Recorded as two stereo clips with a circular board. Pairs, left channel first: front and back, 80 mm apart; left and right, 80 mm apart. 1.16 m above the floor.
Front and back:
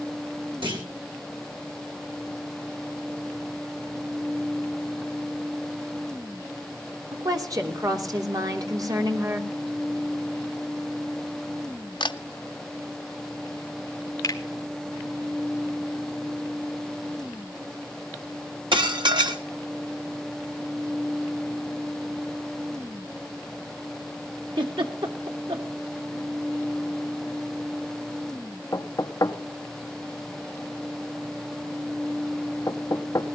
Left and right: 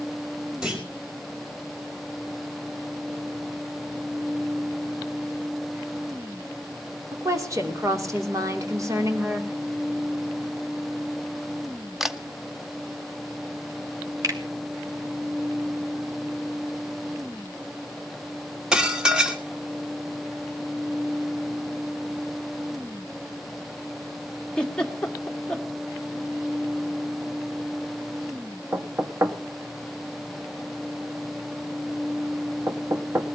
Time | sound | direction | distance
0.6 | a clunk | 170° right | 5.5 m
7.1 | a woman speaking | 140° right | 3 m
12.0 | a camera shutter | 5° right | 0.9 m
14.2 | a finger snap | 50° right | 3 m
18.7 | dishes clattering | 170° right | 2 m
24.6 | a giggle | 165° left | 1.8 m
28.7 | knocking | 40° right | 1.1 m